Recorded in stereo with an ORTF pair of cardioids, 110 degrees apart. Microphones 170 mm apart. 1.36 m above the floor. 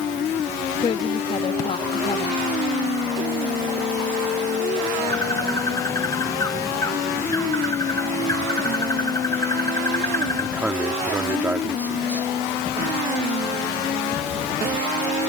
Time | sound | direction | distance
0.8 | a woman speaking | 35° left | ?
5.1 | a bird | 20° left | ?
10.4 | a man speaking | 10° right | ?